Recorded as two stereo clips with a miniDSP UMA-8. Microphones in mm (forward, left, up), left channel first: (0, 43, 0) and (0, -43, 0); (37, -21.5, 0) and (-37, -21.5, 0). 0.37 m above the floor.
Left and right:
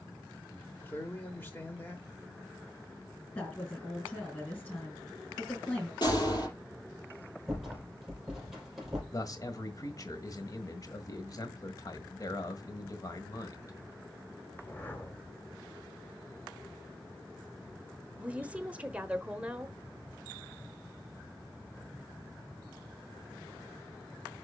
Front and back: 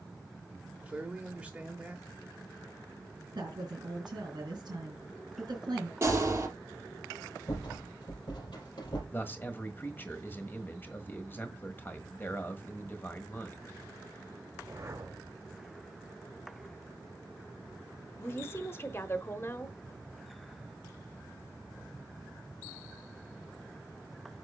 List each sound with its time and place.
0.5 s a man speaking: 120° left, 1.5 m
3.4 s a woman speaking: 160° left, 4 m
6.0 s a gunshot: 125° left, 4 m
7.5 s a rattle: 5° right, 4.5 m
9.1 s a man speaking: 55° left, 1.5 m
14.5 s a whoosh: 150° left, 1.8 m
18.2 s a woman speaking: 25° right, 1.0 m